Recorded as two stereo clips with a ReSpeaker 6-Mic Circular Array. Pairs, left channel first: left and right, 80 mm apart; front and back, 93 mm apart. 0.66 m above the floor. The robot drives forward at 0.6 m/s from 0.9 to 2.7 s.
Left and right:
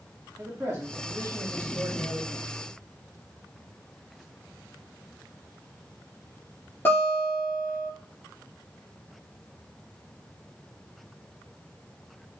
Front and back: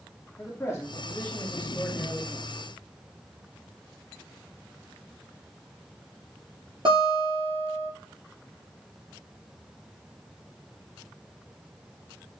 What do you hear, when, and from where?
0.4 s a man speaking: 50° right, 1.5 m; by 2.5 s 105° right, 1.3 m
6.8 s a guitar: 155° left, 3 m